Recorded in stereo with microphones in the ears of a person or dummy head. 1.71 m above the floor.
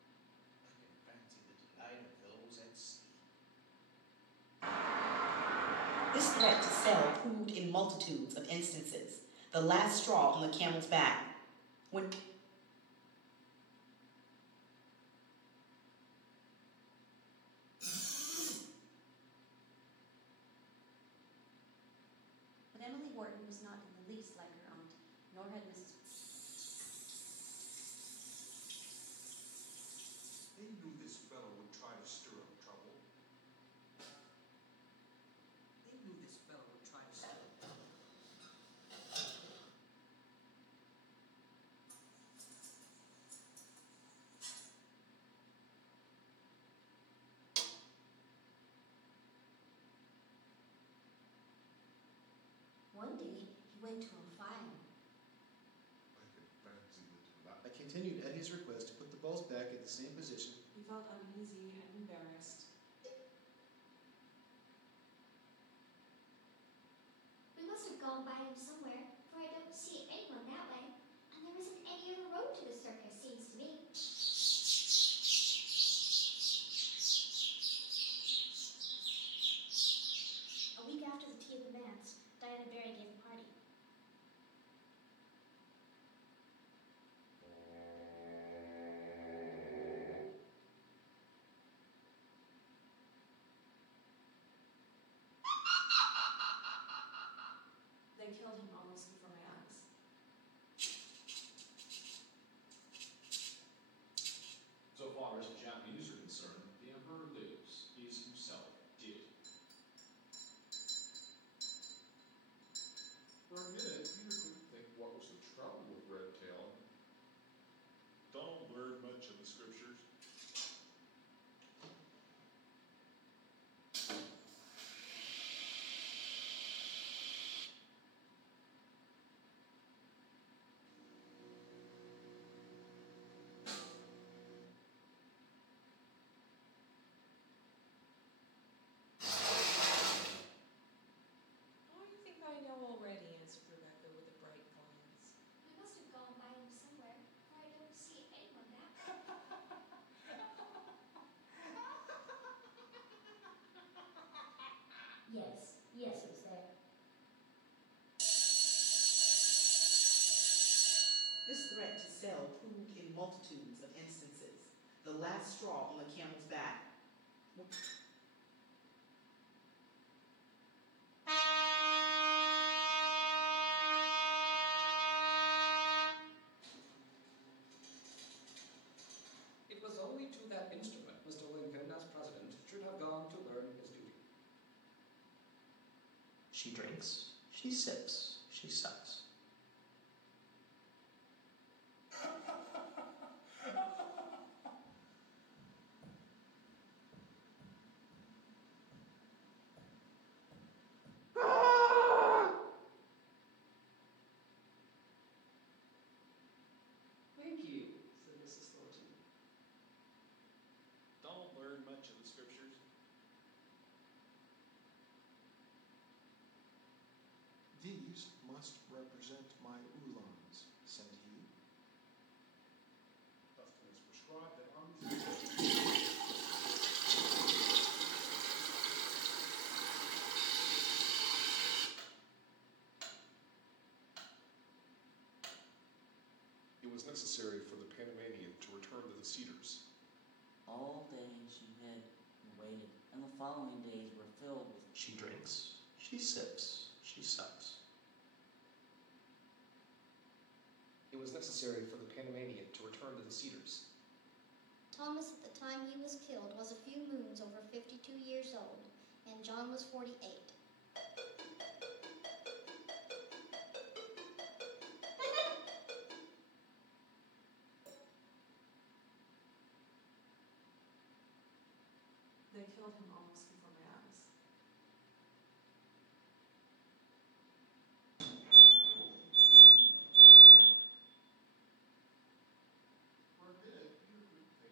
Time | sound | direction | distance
0.6 | a man speaking | 40° left (ahead or behind) | 1.2 m
4.6 | a doorbell | 35° right (ahead or behind) | 1.4 m
6.1 | a woman speaking | 40° right (ahead or behind) | 0.9 m
12.1 | tapping | 65° right (ahead or behind) | 0.7 m
17.8 | a zipper | 85° left | 1.4 m
22.7 | a woman speaking | 10° right (ahead or behind) | 0.9 m
26.0 | a running tap | 20° left (ahead or behind) | 1.4 m
30.6 | a man speaking | 15° right (ahead or behind) | 0.9 m
34.0 | a snare drum | 15° left (ahead or behind) | 2 m
35.8 | a man speaking | 80° left | 0.7 m
37.2 | a squeak | 60° left (ahead or behind) | 1.3 m
41.9 | scissors | 45° left (ahead or behind) | 1.7 m
47.6 | a snare drum | 70° right (ahead or behind) | 0.7 m
52.9 | a woman speaking | 5° left (ahead or behind) | 1.5 m
56.1 | a man speaking | 5° right (ahead or behind) | 0.6 m
57.6 | a man speaking | 50° right (ahead or behind) | 0.7 m
60.7 | a woman speaking | 35° right (ahead or behind) | 1.1 m
63.0 | a cowbell | 30° left (ahead or behind) | 1.0 m
67.6 | a woman speaking | 75° left (ahead or behind) | 0.8 m
73.9 | a bird | 20° left (ahead or behind) | 1.5 m
80.8 | a woman speaking | 40° left (ahead or behind) | 0.6 m
87.4 | singing | 70° left (ahead or behind) | 1.5 m
95.4 | a scream | 40° right (ahead or behind) | 0.7 m
98.2 | a woman speaking | 45° left (ahead or behind) | 0.9 m
100.8 | writing | 45° right (ahead or behind) | 0.8 m
105.0 | a man speaking | 50° left (ahead or behind) | 1.6 m
109.4 | a clink | 50° left (ahead or behind) | 1.1 m
113.5 | a man speaking | 45° left (ahead or behind) | 0.6 m
118.3 | a man speaking | 15° right (ahead or behind) | 0.7 m
120.2 | cutlery clinking | 50° left (ahead or behind) | 2.0 m
121.6 | a drawer | 25° right (ahead or behind) | 1.7 m
123.9 | sawing | 45° right (ahead or behind) | 0.5 m
130.8 | a microwave | 20° left (ahead or behind) | 1.1 m
133.7 | a snare drum | 35° left (ahead or behind) | 1.3 m
139.2 | a sliding door | 80° left | 1.3 m
141.9 | a woman speaking | 40° left (ahead or behind) | 0.6 m
145.6 | a woman speaking | 40° left (ahead or behind) | 1.9 m
148.9 | laughter | 50° left (ahead or behind) | 0.6 m
155.3 | a woman speaking | 75° left (ahead or behind) | 1.1 m
158.2 | a bell | 55° right (ahead or behind) | 1.0 m
161.5 | a woman speaking | 75° left (ahead or behind) | 1.2 m
167.7 | a clink | 5° right (ahead or behind) | 1.4 m
171.3 | a trumpet | 15° left (ahead or behind) | 1.3 m
176.6 | a squeak | 30° left (ahead or behind) | 1.4 m
179.7 | a man speaking | 60° left (ahead or behind) | 1.0 m
186.5 | a man speaking | 20° left (ahead or behind) | 0.5 m
192.1 | laughter | 50° left (ahead or behind) | 0.8 m
194.8 | tapping | 5° right (ahead or behind) | 1.5 m
201.3 | a scream | 10° right (ahead or behind) | 0.6 m
207.4 | a woman speaking | 25° left (ahead or behind) | 1.8 m
211.2 | a man speaking | 20° right (ahead or behind) | 0.5 m
217.7 | a man speaking | 25° right (ahead or behind) | 0.5 m
223.6 | a man speaking | 35° left (ahead or behind) | 0.6 m
225.0 | a toilet flushing | 40° right (ahead or behind) | 1.0 m
232.0 | a clunk | 5° right (ahead or behind) | 1.4 m
236.8 | a man speaking | 45° right (ahead or behind) | 0.6 m
240.7 | a man speaking | 20° left (ahead or behind) | 0.6 m
244.9 | a man speaking | 80° right | 0.8 m
251.1 | a man speaking | 20° right (ahead or behind) | 0.6 m
254.9 | a woman speaking | 80° right | 0.8 m
260.9 | a ringtone | 40° left (ahead or behind) | 1.1 m
265.2 | a giggle | 25° right (ahead or behind) | 2.0 m
267.9 | a clink | 25° right (ahead or behind) | 2.0 m
272.5 | a woman speaking | 65° right (ahead or behind) | 1.0 m
278.2 | a fire alarm | 35° right (ahead or behind) | 1.5 m
283.4 | a man speaking | 15° right (ahead or behind) | 1.3 m